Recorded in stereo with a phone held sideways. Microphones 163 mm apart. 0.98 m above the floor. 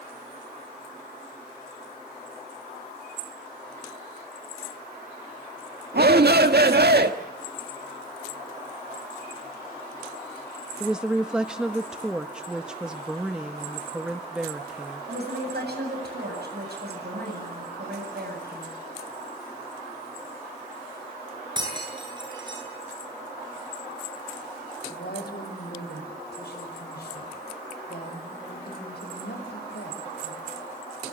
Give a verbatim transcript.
It was the reflection of the torch which was burning on the Corinth barricade. It was the reflection of the torch which was burning on the Corinth barricade. The guards were moving till she finished it. Then they continued to kneel to pray.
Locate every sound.
5.9 s a shout: 75° right (ahead or behind), 1.7 m
10.8 s a woman speaking: 5° right (ahead or behind), 0.9 m
15.1 s a woman speaking: 80° right, 7.5 m
21.6 s breaking glass: 25° right (ahead or behind), 8.5 m
24.9 s a woman speaking: 80° left, 5.5 m